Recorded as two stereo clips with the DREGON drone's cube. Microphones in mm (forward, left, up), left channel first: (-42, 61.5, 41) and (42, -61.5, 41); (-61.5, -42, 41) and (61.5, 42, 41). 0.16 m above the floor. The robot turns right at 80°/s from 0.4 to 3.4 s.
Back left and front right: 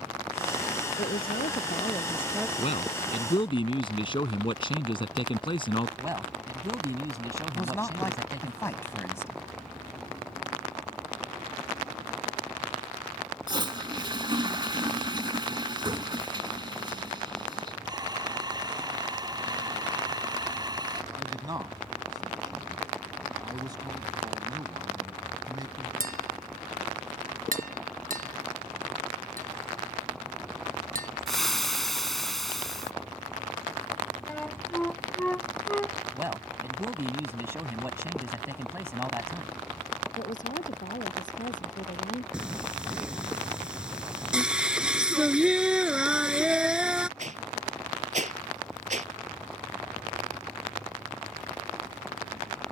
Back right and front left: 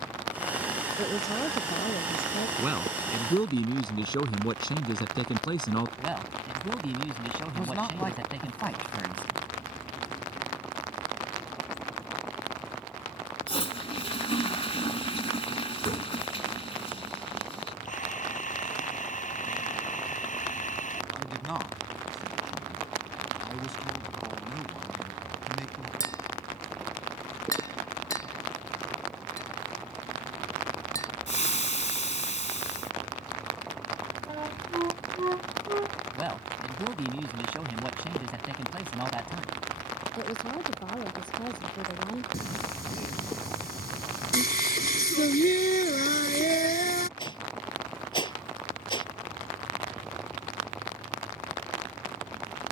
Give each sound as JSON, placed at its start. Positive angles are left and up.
{"t": 1.0, "sound": "a woman speaking", "azimuth_deg": 100}
{"t": 2.6, "sound": "a man speaking", "azimuth_deg": 100}
{"t": 6.0, "sound": "a man speaking", "azimuth_deg": -30}
{"t": 7.5, "sound": "a man speaking", "azimuth_deg": 155}
{"t": 13.5, "sound": "a toilet flushing", "azimuth_deg": -105}
{"t": 17.9, "sound": "breathing", "azimuth_deg": -115}
{"t": 21.1, "sound": "a man speaking", "azimuth_deg": -50}
{"t": 26.0, "sound": "tapping", "azimuth_deg": -80}
{"t": 31.3, "sound": "frying", "azimuth_deg": -150}
{"t": 34.3, "sound": "a flute", "azimuth_deg": 55}
{"t": 36.1, "sound": "a man speaking", "azimuth_deg": -20}
{"t": 40.2, "sound": "a woman speaking", "azimuth_deg": 155}
{"t": 42.3, "sound": "singing", "azimuth_deg": -140}
{"t": 47.2, "sound": "a whoosh", "azimuth_deg": -90}